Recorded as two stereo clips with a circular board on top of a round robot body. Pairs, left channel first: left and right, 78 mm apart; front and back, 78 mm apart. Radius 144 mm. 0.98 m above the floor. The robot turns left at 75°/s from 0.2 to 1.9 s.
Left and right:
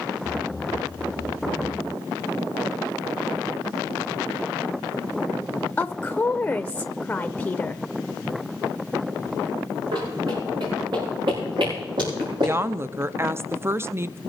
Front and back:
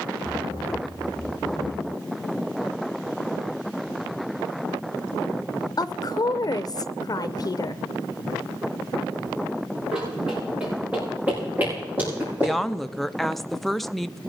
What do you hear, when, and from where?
5.8 s a woman speaking: 20° left, 0.6 m
9.9 s running footsteps: 100° right, 7 m; by 12.6 s 110° right, 10 m
12.4 s a woman speaking: 85° right, 0.6 m